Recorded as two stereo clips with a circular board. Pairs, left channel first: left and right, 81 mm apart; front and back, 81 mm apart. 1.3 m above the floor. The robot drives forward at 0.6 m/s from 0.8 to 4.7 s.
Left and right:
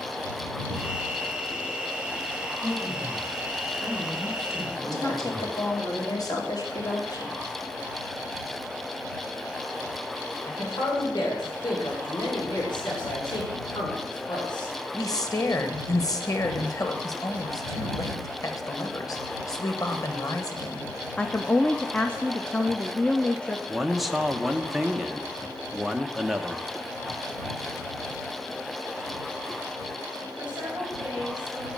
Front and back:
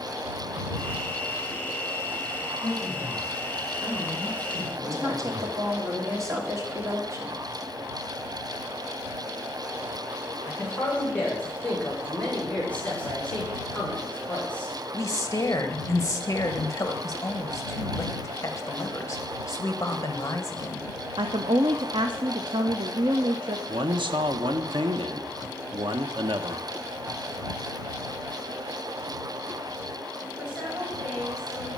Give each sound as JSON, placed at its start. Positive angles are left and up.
{"t": 2.6, "sound": "a man speaking", "azimuth_deg": -175, "distance_m": 3.0}
{"t": 4.8, "sound": "a woman speaking", "azimuth_deg": 130, "distance_m": 2.5}
{"t": 10.5, "sound": "a man speaking", "azimuth_deg": 70, "distance_m": 2.5}
{"t": 14.9, "sound": "a woman speaking", "azimuth_deg": 50, "distance_m": 1.3}
{"t": 21.2, "sound": "a woman speaking", "azimuth_deg": 165, "distance_m": 0.6}
{"t": 23.7, "sound": "a man speaking", "azimuth_deg": 180, "distance_m": 0.8}
{"t": 30.4, "sound": "a woman speaking", "azimuth_deg": -165, "distance_m": 5.5}